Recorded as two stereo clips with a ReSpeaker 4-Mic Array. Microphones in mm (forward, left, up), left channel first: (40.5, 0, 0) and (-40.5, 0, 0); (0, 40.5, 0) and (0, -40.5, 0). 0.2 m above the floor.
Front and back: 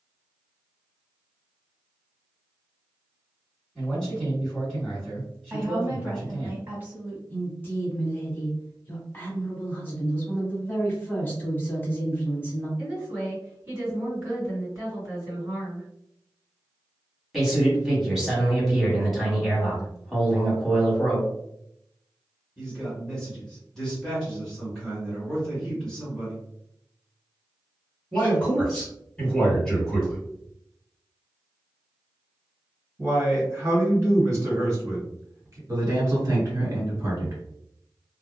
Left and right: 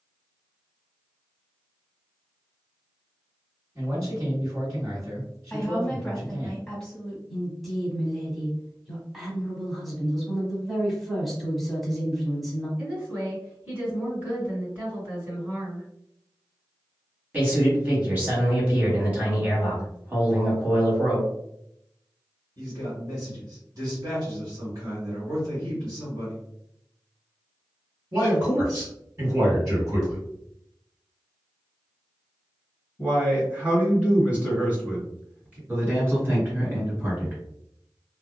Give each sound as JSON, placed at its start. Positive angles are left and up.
{"t": 3.8, "sound": "a man speaking", "azimuth_deg": -80, "distance_m": 1.8}
{"t": 5.5, "sound": "a woman speaking", "azimuth_deg": 160, "distance_m": 1.3}
{"t": 7.3, "sound": "a woman speaking", "azimuth_deg": 0, "distance_m": 1.1}
{"t": 12.8, "sound": "a woman speaking", "azimuth_deg": -145, "distance_m": 2.0}
{"t": 17.3, "sound": "a man speaking", "azimuth_deg": -100, "distance_m": 1.3}
{"t": 22.6, "sound": "a man speaking", "azimuth_deg": -85, "distance_m": 1.4}
{"t": 28.1, "sound": "a man speaking", "azimuth_deg": -80, "distance_m": 1.7}
{"t": 33.0, "sound": "a man speaking", "azimuth_deg": -150, "distance_m": 2.0}
{"t": 35.7, "sound": "a man speaking", "azimuth_deg": -140, "distance_m": 1.6}